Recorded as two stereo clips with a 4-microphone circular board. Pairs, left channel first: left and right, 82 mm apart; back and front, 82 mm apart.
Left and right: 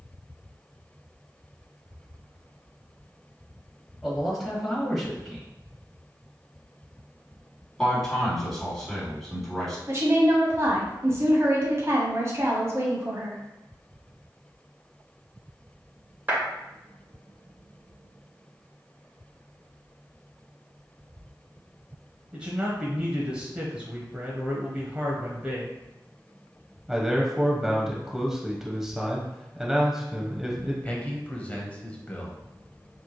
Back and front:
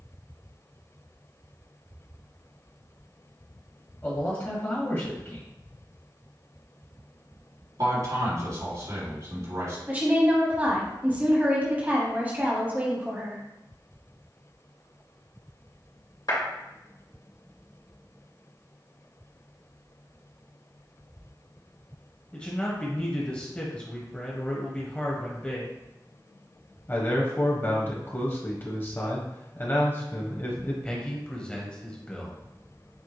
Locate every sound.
4.0 s a man speaking: 175° left, 1.7 m
7.8 s a man speaking: 5° left, 2.5 m
9.9 s a woman speaking: 60° right, 1.5 m
16.3 s a clap: 155° right, 2.5 m
22.3 s a man speaking: 135° right, 1.0 m
26.9 s a man speaking: 165° right, 1.1 m
30.8 s a man speaking: 125° left, 1.0 m